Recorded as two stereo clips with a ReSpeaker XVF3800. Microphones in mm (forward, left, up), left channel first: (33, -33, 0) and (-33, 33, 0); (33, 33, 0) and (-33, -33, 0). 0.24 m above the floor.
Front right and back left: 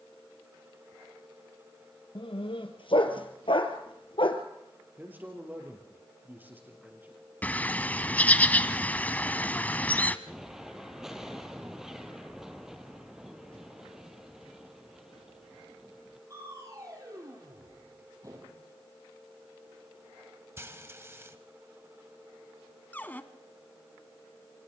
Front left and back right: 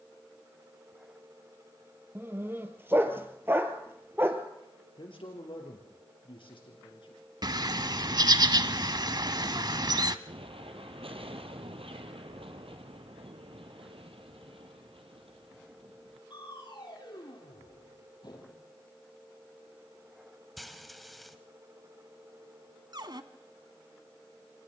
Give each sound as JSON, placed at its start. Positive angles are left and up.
{"t": 2.1, "sound": "a dog barking", "azimuth_deg": -70, "distance_m": 1.9}
{"t": 5.0, "sound": "a man speaking", "azimuth_deg": 65, "distance_m": 5.0}
{"t": 7.4, "sound": "a bird", "azimuth_deg": -115, "distance_m": 0.9}
{"t": 10.3, "sound": "an explosion", "azimuth_deg": -140, "distance_m": 2.0}
{"t": 16.3, "sound": "crushing", "azimuth_deg": 80, "distance_m": 4.5}
{"t": 20.6, "sound": "frying", "azimuth_deg": 135, "distance_m": 1.4}
{"t": 22.9, "sound": "a cupboard door", "azimuth_deg": -110, "distance_m": 1.2}